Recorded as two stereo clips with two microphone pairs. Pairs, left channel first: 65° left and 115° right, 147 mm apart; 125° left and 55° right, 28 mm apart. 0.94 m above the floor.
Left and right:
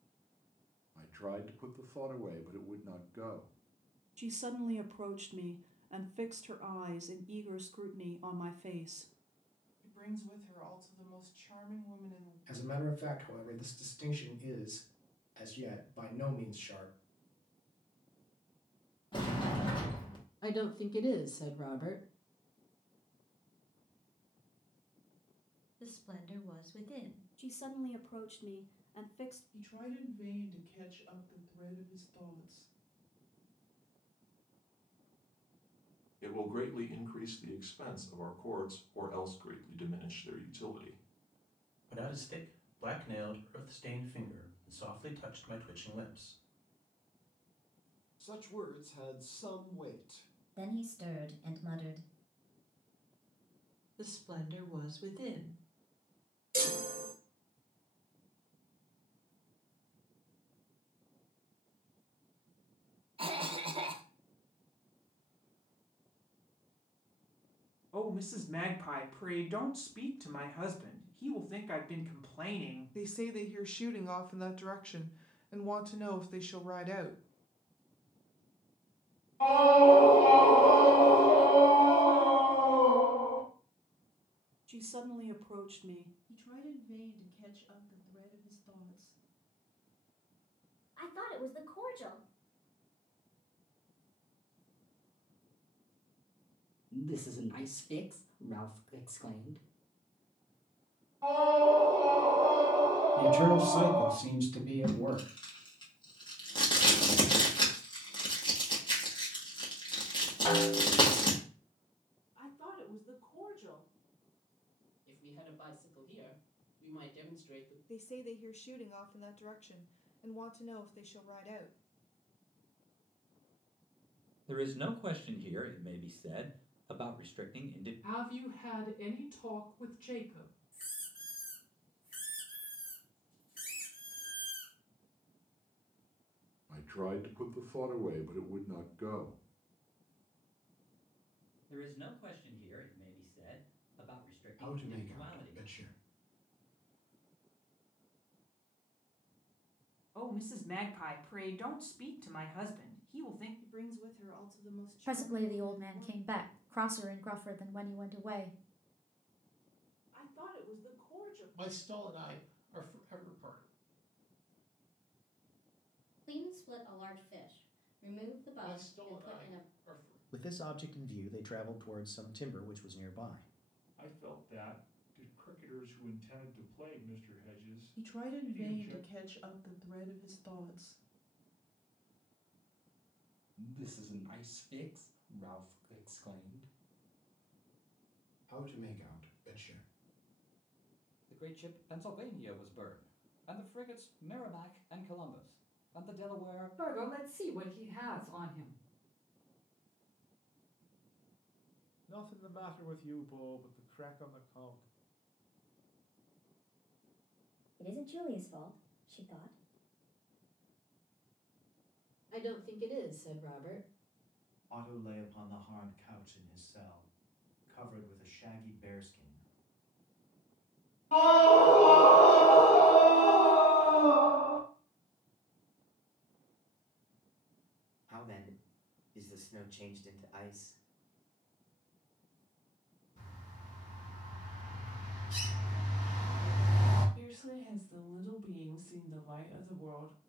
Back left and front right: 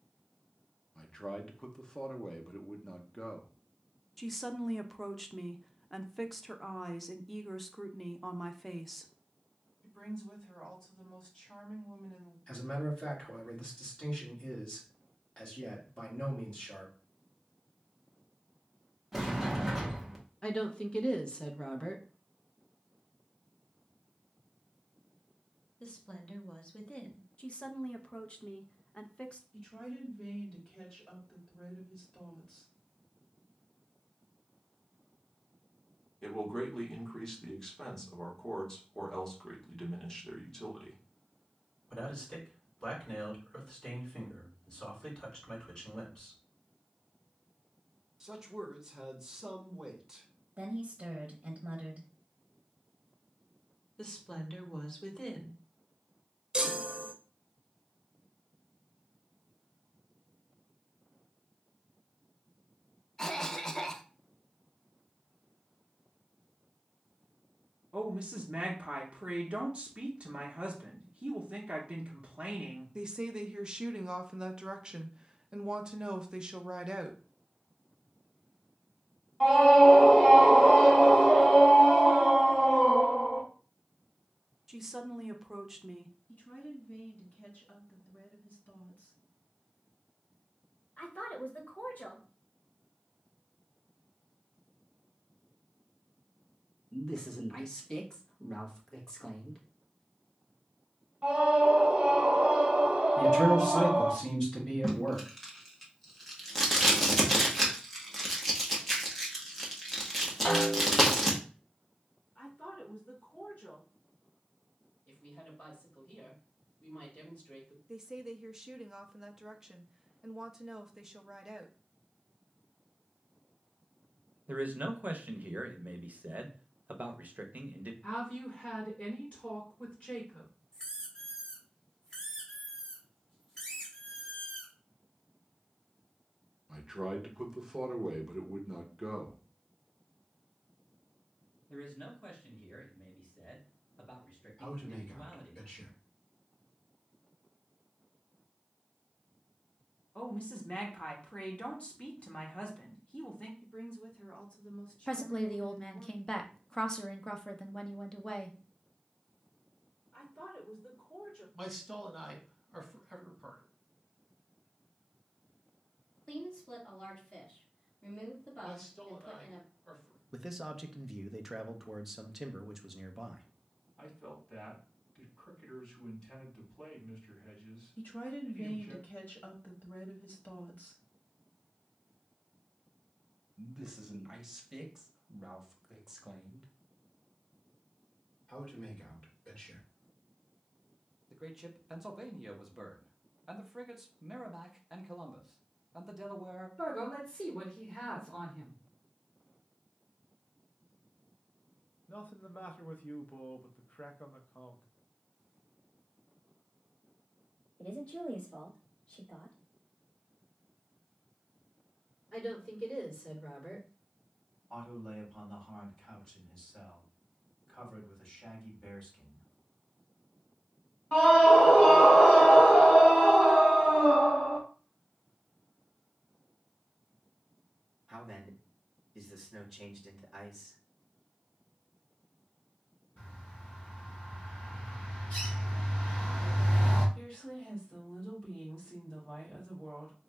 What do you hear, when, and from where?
0.9 s a man speaking: 175° right, 0.6 m
4.2 s a woman speaking: 140° right, 0.5 m
9.8 s a woman speaking: 75° left, 2.5 m
12.5 s a man speaking: 80° left, 1.9 m
19.1 s a sliding door: 35° left, 1.0 m
20.4 s a woman speaking: 100° left, 0.6 m
25.8 s a woman speaking: 140° left, 0.7 m
27.4 s a woman speaking: 90° left, 0.6 m
29.5 s a woman speaking: 65° left, 1.8 m
36.2 s a man speaking: 55° left, 1.2 m
41.9 s a man speaking: 70° left, 3 m
48.2 s a man speaking: 20° left, 1.0 m
50.6 s a woman speaking: 65° right, 0.8 m
54.0 s a woman speaking: 165° right, 0.9 m
56.5 s a chime: 115° right, 0.6 m
63.2 s a cough: 155° right, 0.5 m
67.9 s a woman speaking: 25° right, 0.8 m
73.0 s a woman speaking: 20° right, 0.6 m
79.4 s a scream: 70° left, 2 m
84.7 s a woman speaking: 120° right, 0.6 m
86.3 s a woman speaking: 120° left, 1.6 m
91.0 s a woman speaking: 120° left, 1.2 m
96.9 s a man speaking: 75° left, 1.1 m
101.2 s a scream: 65° right, 0.9 m
103.2 s a man speaking: 65° left, 2.5 m
104.8 s tape being pulled: 50° left, 1.0 m
110.5 s a snare drum: 115° left, 1.2 m
112.3 s a woman speaking: 110° left, 2.5 m
115.1 s a woman speaking: 100° left, 2 m
117.9 s a woman speaking: 20° left, 0.6 m
124.5 s a man speaking: 65° right, 0.6 m
128.0 s a woman speaking: 90° left, 2.5 m
130.7 s a squeak: 65° left, 1.6 m
136.7 s a man speaking: 75° right, 0.8 m
141.7 s a man speaking: 105° left, 2 m
144.6 s a man speaking: 65° left, 3 m
150.2 s a woman speaking: 145° left, 1.0 m
153.6 s a woman speaking: 85° left, 1.2 m
155.1 s a woman speaking: 175° right, 0.5 m
160.1 s a woman speaking: 80° left, 2.5 m
161.6 s a man speaking: 145° right, 1.2 m
166.3 s a woman speaking: 80° left, 1.9 m
168.6 s a man speaking: 50° left, 1.3 m
170.3 s a man speaking: 20° left, 0.6 m
174.0 s a man speaking: 70° left, 2.5 m
178.0 s a woman speaking: 135° left, 1.0 m
183.6 s a man speaking: 115° right, 0.9 m
188.5 s a man speaking: 80° left, 3 m
191.3 s a man speaking: 25° left, 0.8 m
196.8 s a man speaking: 175° left, 1.0 m
202.1 s a man speaking: 115° left, 0.6 m
207.8 s a woman speaking: 85° left, 2 m
212.3 s a woman speaking: 80° left, 2.5 m
214.7 s a man speaking: 70° left, 2.5 m
221.1 s a scream: 95° left, 1.0 m
228.1 s a man speaking: 50° left, 1.4 m
233.2 s a bird: 100° left, 2 m
237.2 s a woman speaking: 80° left, 3 m